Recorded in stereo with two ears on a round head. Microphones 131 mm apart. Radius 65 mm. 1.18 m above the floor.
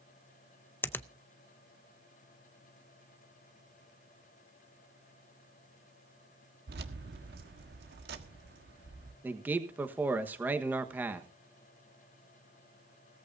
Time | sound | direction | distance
0.8 | a finger snap | 15° left (ahead or behind) | 0.5 m
6.7 | keys jangling | 80° right | 1.4 m
9.2 | a man speaking | 10° right (ahead or behind) | 1.3 m